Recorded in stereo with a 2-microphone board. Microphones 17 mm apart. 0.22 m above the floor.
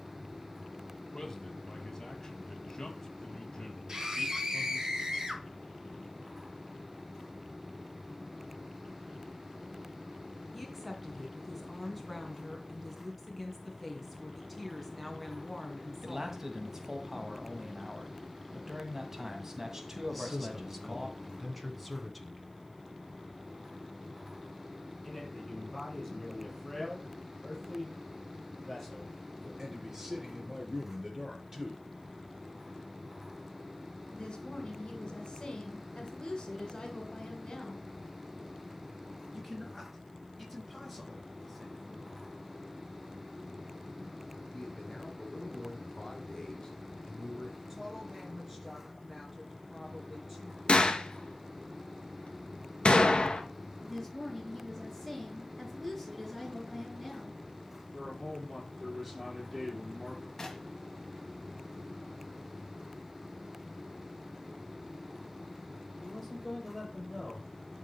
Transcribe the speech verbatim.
President, by his action, had jumped the new gentleman's feet on his feet. He accepted it with his arms round her and his lips against the face where the tears now ran warm and soft. It lasted in its full power only an hour, but during that time snatched two of our sledges called indentured servitude. In it, the human body is merely a frail, earthly vessel. And to be sitting in my room in the dark, too. This morning he was as sane, as lucid as I hope I am now. You cannot. It's impossible, he said. We had been out a little more than five days, and we were total damage done amounted to probably two. This morning he was as sane, as lucid as I hope I am now. For a whole month there was not a day when Mark he wasn't going to let them know.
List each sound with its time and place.
1.1 s a man speaking: 25° left (ahead or behind), 1.7 m
3.9 s a scream: 40° right (ahead or behind), 2.5 m
10.5 s a woman speaking: centre (ahead or behind), 2 m
16.0 s a man speaking: 25° right (ahead or behind), 1.8 m
20.1 s a man speaking: centre (ahead or behind), 1.8 m
25.0 s a man speaking: 15° left (ahead or behind), 5 m
29.6 s a man speaking: 20° right (ahead or behind), 3 m
34.1 s a woman speaking: 50° left (ahead or behind), 1.9 m
39.3 s a man speaking: centre (ahead or behind), 4 m
44.5 s a man speaking: 40° left (ahead or behind), 2 m
47.6 s a woman speaking: 15° right (ahead or behind), 6.5 m
50.7 s a gunshot: 75° left (ahead or behind), 1.1 m
53.8 s a woman speaking: 5° left (ahead or behind), 4 m
57.9 s a man speaking: 5° right (ahead or behind), 6.5 m
60.4 s knocking: 25° left (ahead or behind), 1.5 m
66.0 s a man speaking: 5° left (ahead or behind), 6 m